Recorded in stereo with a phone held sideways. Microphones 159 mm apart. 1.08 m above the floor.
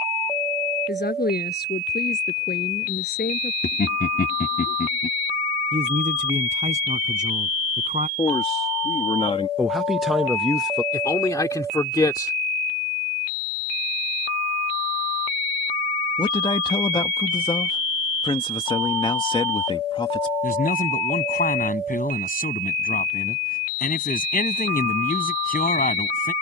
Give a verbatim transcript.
His ugliness would please the queen in the same proportion. He is neither to be enticed nor cajoled. The cry. Of course, we were not in. Oh, happy time of youth. If only I can forget. What did I tell about Kutuzov? Prince Vasily now said with a prophet's... There's nothing but one quinine pill and a sodamint drop in it. And if there's anything in the music cure, I don't think...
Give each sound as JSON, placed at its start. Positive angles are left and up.
{"t": 0.9, "sound": "a woman speaking", "side_deg": 75}
{"t": 3.6, "sound": "laughter", "side_deg": 80}
{"t": 5.7, "sound": "a man speaking", "side_deg": -50}
{"t": 8.2, "sound": "a man speaking", "side_deg": 35}
{"t": 9.6, "sound": "a man speaking", "side_deg": -5}
{"t": 10.9, "sound": "a man speaking", "side_deg": 20}
{"t": 16.2, "sound": "a man speaking", "side_deg": 30}
{"t": 20.4, "sound": "a man speaking", "side_deg": 60}